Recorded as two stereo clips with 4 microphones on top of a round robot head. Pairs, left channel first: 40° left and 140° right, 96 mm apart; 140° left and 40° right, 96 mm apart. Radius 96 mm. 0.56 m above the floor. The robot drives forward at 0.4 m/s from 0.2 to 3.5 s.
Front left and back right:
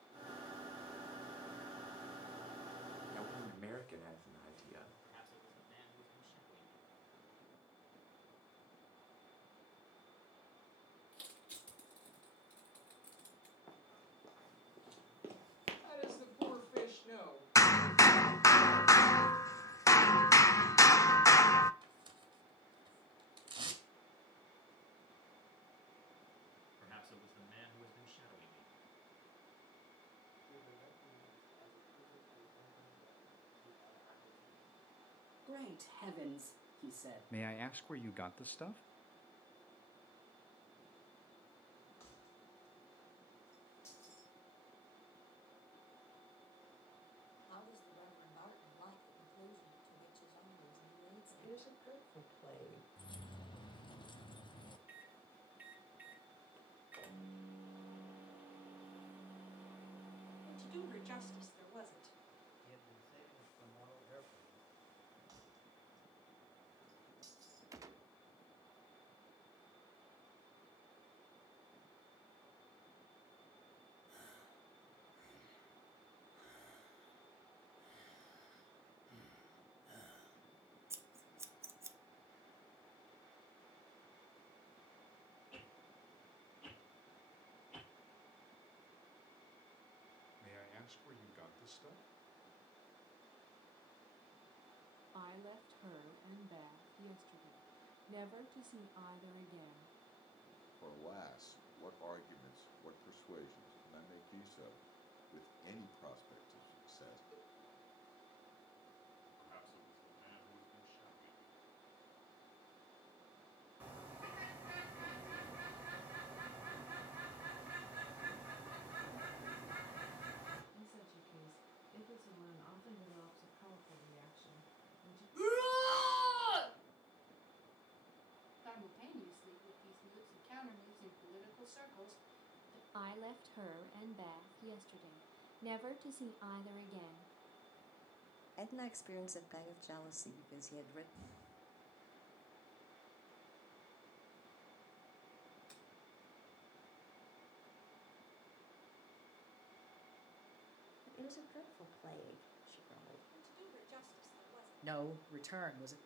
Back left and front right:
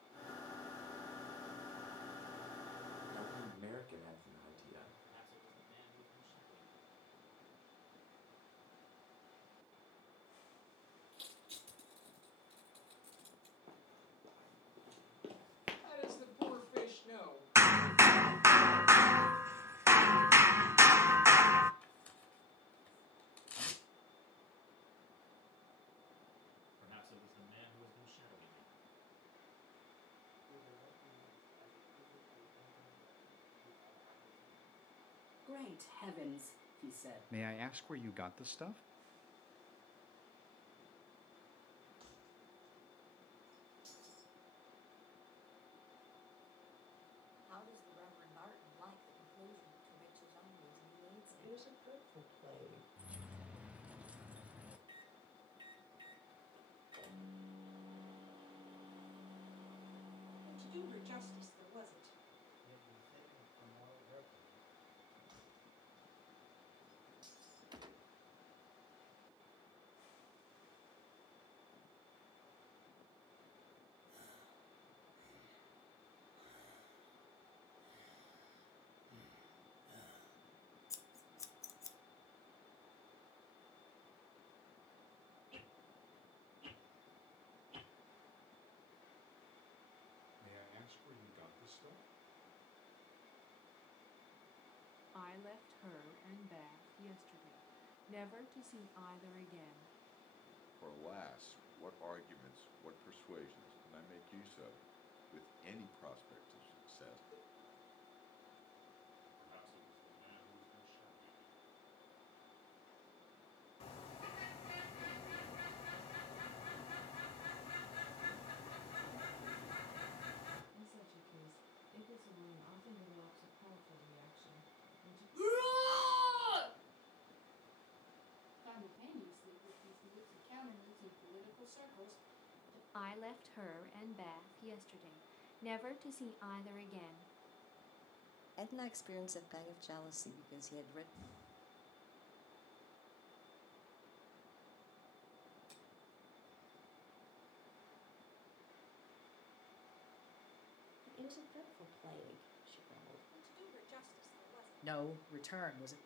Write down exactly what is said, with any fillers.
Every American has an idea. How does the poor fish know? Perhaps it was the man who has been shadowing you. Great heavens, he said. May I ask where you got this stuff? How does the Reverend Barton like the conclusion to which his own reason leads him? It was a dreadful play. And to do her justice, there wasn't. It was taken from all reference. Where you got this stuff? I left her and Beth yesterday, never to see either again. Alas, what arguments, what persuasions can I make use of with any prospect of success? Perhaps it was the man who has been shot. If it's a wound, often develops a powerful reaction. Simultaneously with these moods and counter moods in political circles. I left her and Beth yesterday, never to see either again. Edna experienced a pang of jealousy because he had written. It was a dreadful plague, she grumbled. And to do her justice, there wasn't. No, return was a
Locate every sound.
3.1 s a man speaking: 50° right, 2.5 m; by 4.9 s 55° right, 2.5 m
5.0 s a man speaking: 45° right, 4.5 m
11.1 s crushing: 35° right, 5 m
13.7 s running footsteps: 35° right, 3 m; by 16.8 s straight behind, 1.9 m
15.8 s a woman speaking: 110° left, 2.5 m
17.6 s hammering: 5° left, 0.5 m
21.8 s tearing paper: 150° right, 1.7 m
26.8 s a man speaking: 55° right, 5 m
30.5 s a man speaking: 20° right, 3.5 m
35.5 s a man speaking: 95° right, 1.5 m
37.3 s a man speaking: 5° left, 0.6 m
42.0 s keys jangling: 20° right, 2.5 m
47.5 s a woman speaking: 30° left, 2.0 m
51.3 s a woman speaking: 25° right, 2.5 m
53.0 s keys jangling: 35° left, 0.7 m
54.9 s a microwave: 65° right, 1.5 m
60.5 s a woman speaking: 40° right, 4 m
62.6 s a man speaking: 40° right, 3 m
65.3 s keys jangling: 85° right, 1.9 m
67.7 s a gunshot: 85° right, 0.7 m
74.1 s a gasp: 45° right, 3 m
80.9 s scissors: 175° left, 1.0 m
85.5 s a whoosh: 40° right, 5 m
90.4 s a man speaking: 45° right, 2 m
95.1 s a woman speaking: 125° right, 1.0 m
100.8 s a man speaking: 65° left, 1.2 m
107.3 s a cowbell: 155° left, 1.2 m
109.4 s a man speaking: 30° right, 5 m
113.8 s a bird: 150° left, 2.5 m
120.7 s a woman speaking: 30° right, 4 m
125.3 s a shout: 40° right, 3.5 m
128.6 s a woman speaking: 55° right, 4 m
132.9 s a woman speaking: 140° right, 1.1 m
138.6 s a woman speaking: 95° left, 0.9 m
141.2 s an explosion: 160° right, 1.0 m
145.7 s a finger snap: 35° right, 4 m
151.1 s a woman speaking: 15° right, 1.5 m
153.3 s a woman speaking: 175° left, 2.5 m
154.8 s a man speaking: straight behind, 1.0 m